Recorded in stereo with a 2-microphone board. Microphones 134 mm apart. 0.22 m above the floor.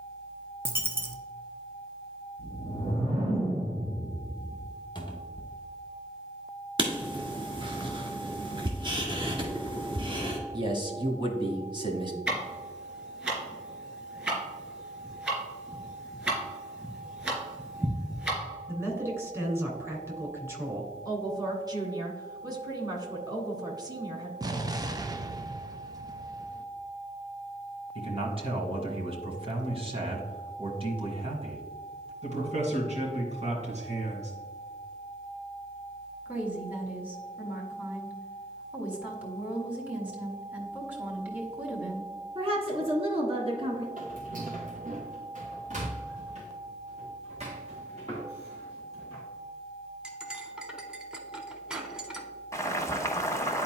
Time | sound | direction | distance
0.7 | a dropped coin | 15° right (ahead or behind) | 0.7 m
2.4 | a whoosh | 40° right (ahead or behind) | 2.5 m
5.0 | a cupboard door | 35° left (ahead or behind) | 0.9 m
6.8 | writing | 35° right (ahead or behind) | 1.6 m
10.5 | a man speaking | 35° right (ahead or behind) | 1.5 m
12.3 | ticking | 10° right (ahead or behind) | 3 m
18.7 | a man speaking | 20° right (ahead or behind) | 2 m
21.1 | a woman speaking | 30° right (ahead or behind) | 1.8 m
24.4 | an explosion | 30° right (ahead or behind) | 0.6 m
27.9 | a man speaking | 40° right (ahead or behind) | 1.6 m
32.2 | a man speaking | 55° right (ahead or behind) | 2.5 m
36.2 | a woman speaking | 10° right (ahead or behind) | 1.8 m
42.4 | a woman speaking | 45° right (ahead or behind) | 2 m
44.0 | footsteps | 75° right (ahead or behind) | 1.9 m
50.0 | cutlery clinking | 5° right (ahead or behind) | 1.0 m
52.5 | boiling | 20° left (ahead or behind) | 1.0 m